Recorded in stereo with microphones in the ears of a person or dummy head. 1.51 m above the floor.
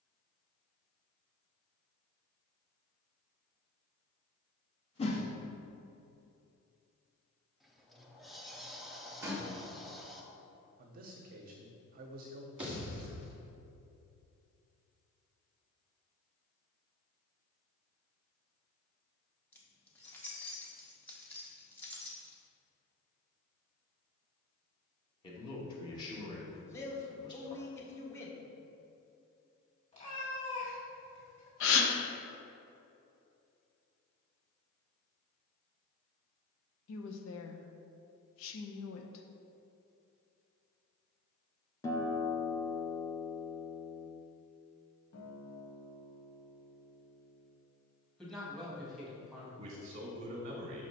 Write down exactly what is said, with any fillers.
On this occasion, I was ill-prepared. It looked reassuring. Live it was only if you win. He was there. She knew it. Could not well have hit upon with so good a memory.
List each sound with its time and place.
5.0 s a whoosh: 40° left (ahead or behind), 0.7 m
7.6 s a sliding door: 5° right (ahead or behind), 0.6 m
9.2 s a door slam: 5° right (ahead or behind), 1.0 m
10.8 s a man speaking: 40° right (ahead or behind), 0.8 m
12.6 s a pop: 15° right (ahead or behind), 1.5 m
19.5 s keys jangling: centre (ahead or behind), 0.9 m
25.2 s a man speaking: 15° left (ahead or behind), 1.7 m
26.6 s a man speaking: 5° left (ahead or behind), 1.2 m
29.9 s a cat meowing: 45° left (ahead or behind), 1.7 m
31.6 s a gasp: 65° left (ahead or behind), 0.9 m
36.9 s a woman speaking: 75° left (ahead or behind), 0.6 m
41.8 s a guitar: 5° left (ahead or behind), 0.8 m
45.1 s a guitar: 70° left (ahead or behind), 1.0 m
48.2 s a man speaking: 5° right (ahead or behind), 1.9 m
49.6 s a man speaking: 40° right (ahead or behind), 1.1 m